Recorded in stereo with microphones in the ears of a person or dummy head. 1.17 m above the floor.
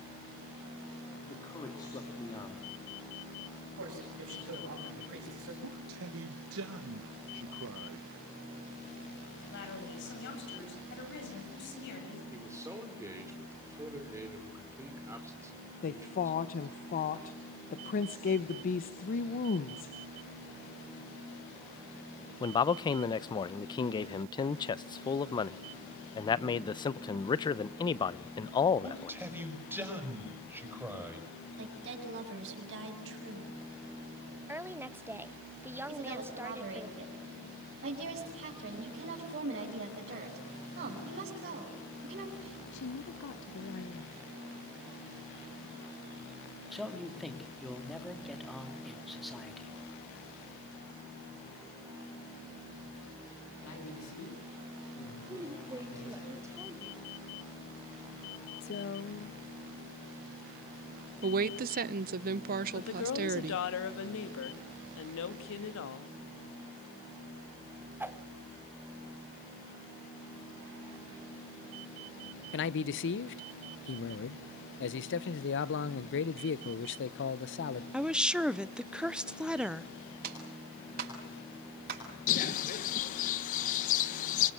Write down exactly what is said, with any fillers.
The current struck at the arm. Or is it pushed her off in a crazy circle? What have you done? She cried. Latterly, some youngsters had arisen from seniority. He was so engaged with the further aid of a complete absence. They fought and fought. The prince gave the beast three wounds. When Babo came the next morning, the king gave him ten chests full of money, and that made the simpleton richer than anybody in all of that. What have you done? She cried. Like dead lovers who died true. Early next day, the young man started thinking. My dearest Catherine, you cannot form an idea of the dirt. Come, we must go. We cannot wait. She never got to the island. So you think you'll never get on in society? So, await the sentence of impartial but the posterity. The girl is the daughter of a neighbor, and no kin at all. Can I be deceived? He murmured, as he stepped into the oblong and grated vehicle which they called the salad. I was sure of it, the cursed letter.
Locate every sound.
1.3 s a man speaking: 20° left (ahead or behind), 3 m
3.8 s a man speaking: 60° right (ahead or behind), 8 m
5.6 s a man speaking: 65° right (ahead or behind), 1.2 m
9.5 s a woman speaking: 55° left (ahead or behind), 8 m
12.3 s a man speaking: 15° right (ahead or behind), 4.5 m
15.8 s a woman speaking: 45° left (ahead or behind), 1.1 m
22.4 s a man speaking: 25° left (ahead or behind), 0.6 m
28.8 s a man speaking: 10° right (ahead or behind), 5.5 m
31.6 s a woman speaking: 60° right (ahead or behind), 6.5 m
34.5 s a woman speaking: 10° right (ahead or behind), 1.0 m
35.9 s a woman speaking: 50° right (ahead or behind), 6 m
42.7 s a woman speaking: 65° left (ahead or behind), 1.1 m
46.7 s a man speaking: centre (ahead or behind), 2.5 m
53.6 s a man speaking: 80° left, 9 m
55.3 s a woman speaking: 15° right (ahead or behind), 3 m
58.6 s a woman speaking: 50° left (ahead or behind), 0.6 m
61.2 s a woman speaking: 40° right (ahead or behind), 0.9 m
62.8 s a woman speaking: 65° left (ahead or behind), 1.7 m
68.0 s a whoosh: 10° right (ahead or behind), 1.3 m
72.5 s a man speaking: 55° left (ahead or behind), 0.9 m
77.9 s a woman speaking: centre (ahead or behind), 0.6 m
80.2 s a clap: 45° right (ahead or behind), 7 m
82.3 s a bird: 45° left (ahead or behind), 1.4 m